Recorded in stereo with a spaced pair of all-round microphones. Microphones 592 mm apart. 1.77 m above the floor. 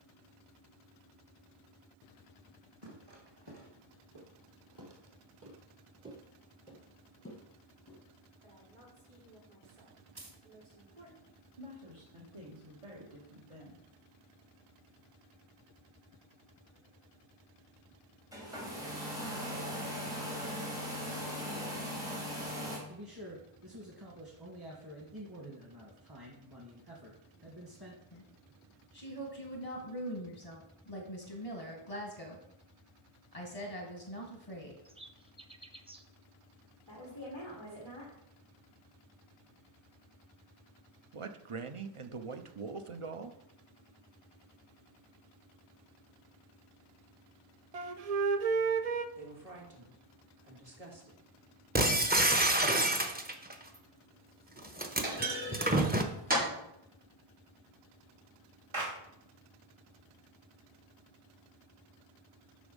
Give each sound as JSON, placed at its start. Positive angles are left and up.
{"t": 2.8, "sound": "footsteps", "side_deg": -50, "distance_m": 3.5}
{"t": 8.4, "sound": "a woman speaking", "side_deg": -60, "distance_m": 5.0}
{"t": 10.2, "sound": "a dropped coin", "side_deg": -40, "distance_m": 1.8}
{"t": 11.6, "sound": "a woman speaking", "side_deg": -60, "distance_m": 1.8}
{"t": 18.3, "sound": "a hair dryer", "side_deg": -5, "distance_m": 3.5}
{"t": 22.9, "sound": "a man speaking", "side_deg": -40, "distance_m": 1.7}
{"t": 28.1, "sound": "a woman speaking", "side_deg": 65, "distance_m": 1.9}
{"t": 34.9, "sound": "a bird", "side_deg": -10, "distance_m": 0.7}
{"t": 36.9, "sound": "a woman speaking", "side_deg": 45, "distance_m": 2.0}
{"t": 41.1, "sound": "a man speaking", "side_deg": -60, "distance_m": 0.9}
{"t": 47.7, "sound": "a flute", "side_deg": -80, "distance_m": 0.8}
{"t": 49.1, "sound": "a woman speaking", "side_deg": -75, "distance_m": 2.5}
{"t": 51.8, "sound": "breaking glass", "side_deg": -15, "distance_m": 1.0}
{"t": 55.0, "sound": "a clunk", "side_deg": -15, "distance_m": 5.0}
{"t": 58.7, "sound": "a clap", "side_deg": -70, "distance_m": 3.0}